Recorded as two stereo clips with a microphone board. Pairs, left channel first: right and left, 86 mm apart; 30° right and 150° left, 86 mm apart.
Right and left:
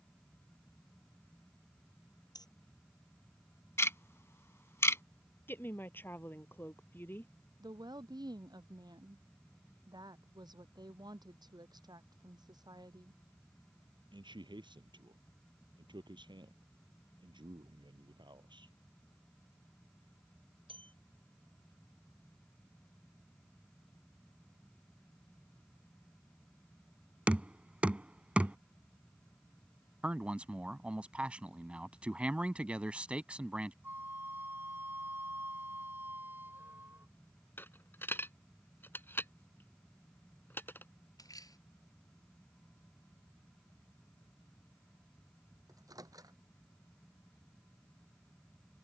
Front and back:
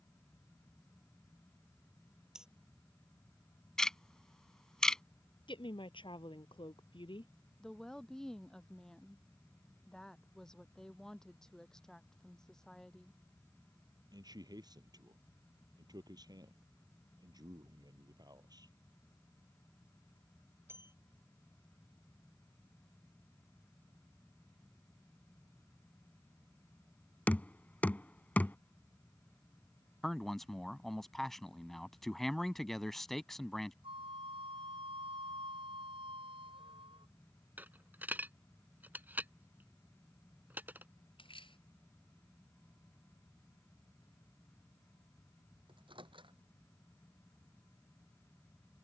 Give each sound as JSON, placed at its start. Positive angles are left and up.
{"t": 2.4, "sound": "breathing", "azimuth_deg": -125}
{"t": 3.8, "sound": "ticking", "azimuth_deg": -105}
{"t": 5.5, "sound": "a woman speaking", "azimuth_deg": -25}
{"t": 7.6, "sound": "a woman speaking", "azimuth_deg": 55}
{"t": 14.1, "sound": "a man speaking", "azimuth_deg": 115}
{"t": 20.7, "sound": "a bell", "azimuth_deg": 90}
{"t": 27.3, "sound": "knocking", "azimuth_deg": 25}
{"t": 30.0, "sound": "a man speaking", "azimuth_deg": 50}
{"t": 33.8, "sound": "a flute", "azimuth_deg": 155}
{"t": 37.6, "sound": "a dropped coin", "azimuth_deg": -145}
{"t": 41.2, "sound": "keys jangling", "azimuth_deg": -45}
{"t": 45.7, "sound": "a microwave", "azimuth_deg": 135}